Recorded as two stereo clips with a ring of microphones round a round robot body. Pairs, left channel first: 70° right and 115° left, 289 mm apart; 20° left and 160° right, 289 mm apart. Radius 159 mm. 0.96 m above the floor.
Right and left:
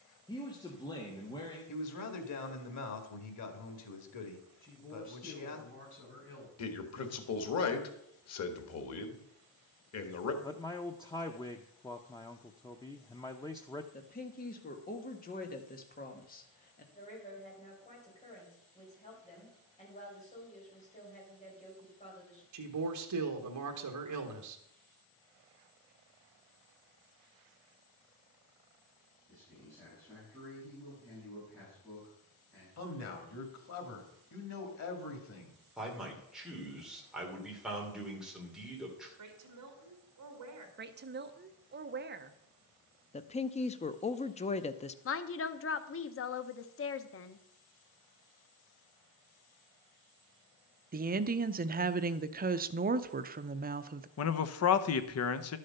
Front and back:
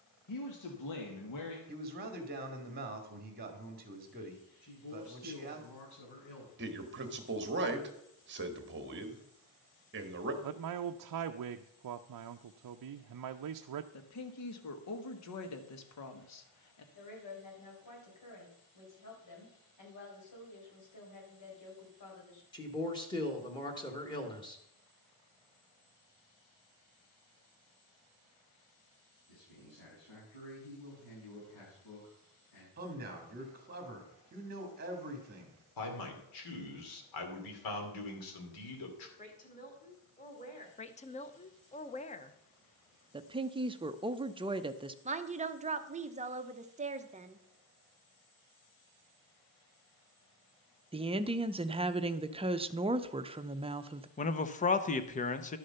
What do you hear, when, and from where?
0.3 s a man speaking: 10° left, 1.7 m
1.7 s a man speaking: 100° right, 2 m
4.6 s a man speaking: 5° right, 8 m
6.6 s a man speaking: 105° right, 1.5 m
10.4 s a man speaking: 145° right, 0.5 m
13.9 s a woman speaking: 5° right, 1.4 m
16.9 s a woman speaking: straight ahead, 5 m
22.5 s a man speaking: 95° left, 1.3 m
29.3 s a man speaking: 10° left, 6.5 m
32.8 s a man speaking: 100° right, 2.5 m
35.8 s a man speaking: 25° left, 2.5 m
39.2 s a woman speaking: 85° left, 2.5 m
40.8 s a woman speaking: 80° left, 0.9 m
43.1 s a woman speaking: 105° right, 0.6 m
45.0 s a woman speaking: 95° right, 0.8 m
50.9 s a woman speaking: 145° left, 0.6 m
54.2 s a man speaking: 40° right, 0.8 m